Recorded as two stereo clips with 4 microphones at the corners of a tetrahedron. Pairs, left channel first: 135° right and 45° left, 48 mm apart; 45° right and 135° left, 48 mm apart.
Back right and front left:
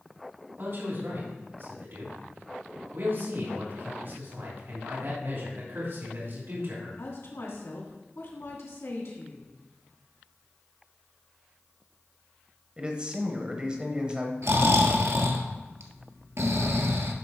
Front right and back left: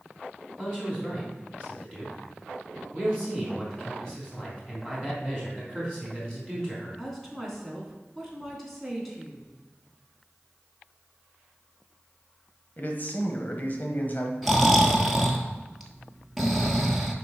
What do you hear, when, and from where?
0.6 s a man speaking: 30° left, 3 m
7.0 s a woman speaking: 130° right, 3 m
12.8 s a man speaking: 15° right, 1.3 m
14.4 s snoring: 50° left, 1.3 m